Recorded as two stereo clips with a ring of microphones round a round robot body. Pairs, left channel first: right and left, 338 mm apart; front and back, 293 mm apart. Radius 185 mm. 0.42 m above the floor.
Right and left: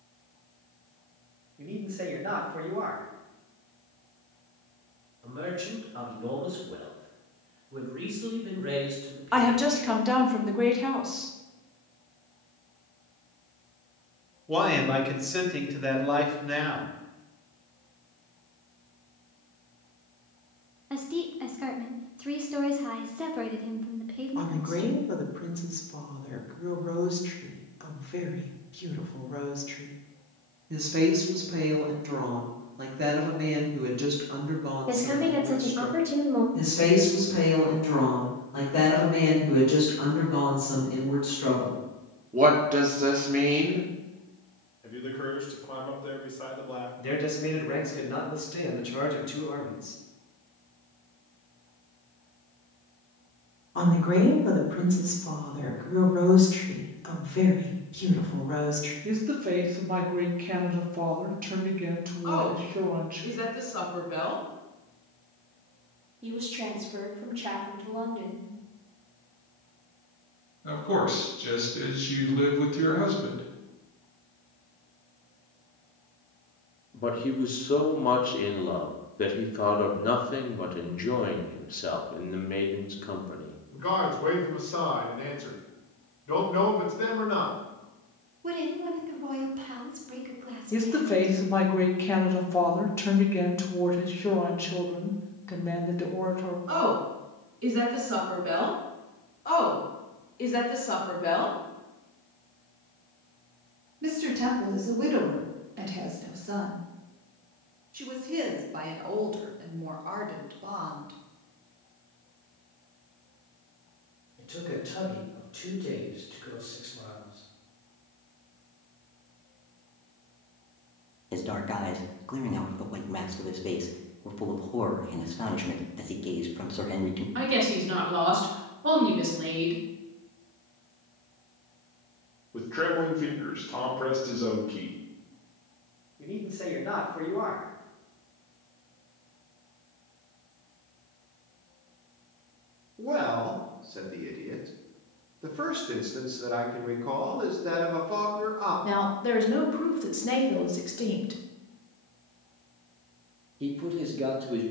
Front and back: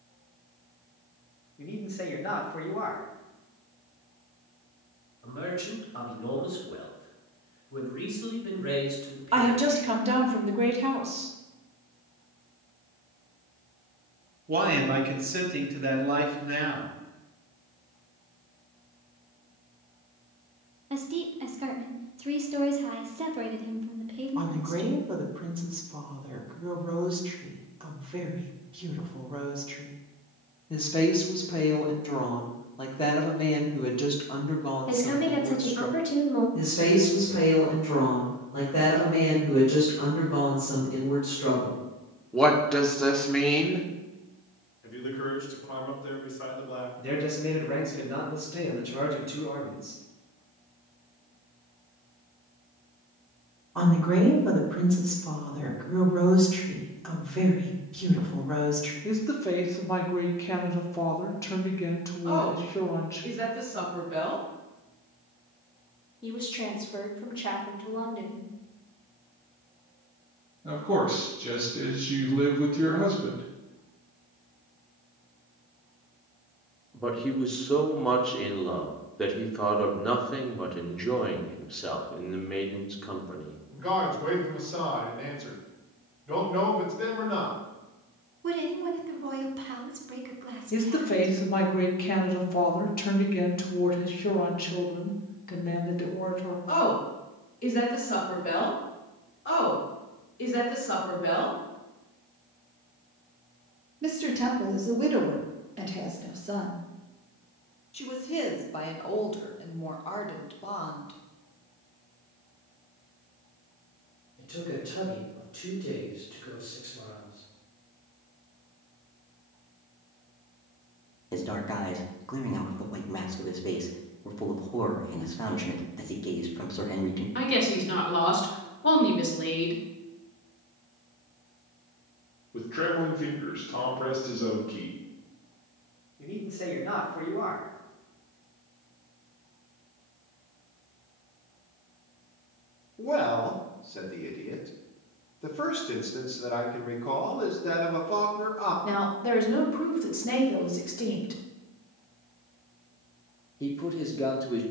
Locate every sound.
1.6 s a man speaking: 35° left, 1.3 m
5.2 s a man speaking: 45° left, 2.0 m
9.3 s a woman speaking: 175° left, 0.8 m
14.5 s a man speaking: straight behind, 0.9 m
20.9 s a woman speaking: 170° left, 0.7 m
24.4 s a woman speaking: 120° right, 0.9 m
30.7 s a woman speaking: 60° left, 1.0 m
34.9 s a woman speaking: 10° left, 1.1 m
36.5 s a woman speaking: 60° right, 2 m
42.3 s a woman speaking: 85° left, 0.8 m
44.8 s a man speaking: 20° right, 1.2 m
47.0 s a man speaking: 100° right, 2.5 m
53.8 s a woman speaking: 85° right, 1.5 m
59.0 s a woman speaking: 70° left, 0.8 m
62.2 s a woman speaking: 110° right, 1.8 m
66.2 s a woman speaking: 50° left, 1.0 m
70.6 s a man speaking: 105° right, 2 m
76.9 s a man speaking: 85° right, 0.7 m
83.7 s a man speaking: 90° right, 2.0 m
88.4 s a woman speaking: 150° left, 1.0 m
90.7 s a woman speaking: 15° right, 1.0 m
96.7 s a woman speaking: 55° left, 1.6 m
99.5 s a woman speaking: 35° right, 1.5 m
104.0 s a woman speaking: 130° left, 1.4 m
107.9 s a woman speaking: 50° left, 1.0 m
114.4 s a man speaking: 50° right, 2.0 m
121.3 s a man speaking: 50° right, 0.8 m
127.3 s a woman speaking: 45° left, 1.4 m
132.5 s a man speaking: 15° right, 1.0 m
136.2 s a man speaking: 25° right, 1.2 m
143.0 s a man speaking: 35° left, 0.9 m
148.8 s a woman speaking: 45° right, 1.1 m
153.6 s a man speaking: 60° left, 0.8 m